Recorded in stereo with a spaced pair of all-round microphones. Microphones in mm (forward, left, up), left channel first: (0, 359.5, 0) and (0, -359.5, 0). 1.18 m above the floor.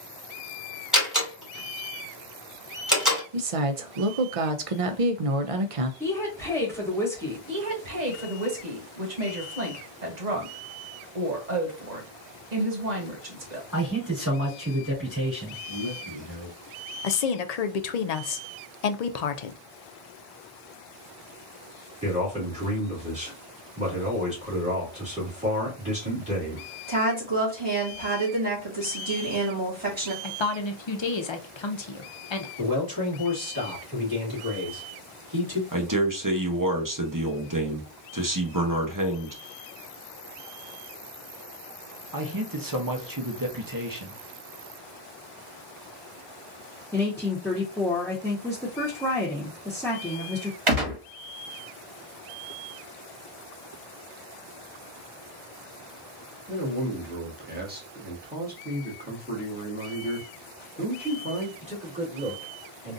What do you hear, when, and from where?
0.9 s a door slam: centre (ahead or behind), 2 m
3.3 s a woman speaking: 55° right (ahead or behind), 0.6 m
6.0 s a woman speaking: 5° left (ahead or behind), 1.4 m
7.5 s a woman speaking: 70° right (ahead or behind), 1.3 m
13.7 s a man speaking: 25° right (ahead or behind), 2 m
15.7 s a man speaking: 35° right (ahead or behind), 1.3 m
17.0 s a woman speaking: 65° left (ahead or behind), 0.6 m
22.0 s a man speaking: 10° right (ahead or behind), 2.0 m
26.9 s a woman speaking: 45° right (ahead or behind), 2 m
30.2 s a woman speaking: 40° left (ahead or behind), 0.6 m
32.6 s a man speaking: 30° right (ahead or behind), 1.9 m
35.7 s a man speaking: 30° right (ahead or behind), 0.9 m
42.1 s a man speaking: 30° right (ahead or behind), 0.8 m
46.9 s a woman speaking: 5° left (ahead or behind), 0.8 m
50.7 s a gunshot: 45° right (ahead or behind), 1.2 m
56.5 s a man speaking: 15° right (ahead or behind), 1.5 m
61.6 s a man speaking: 10° right (ahead or behind), 2 m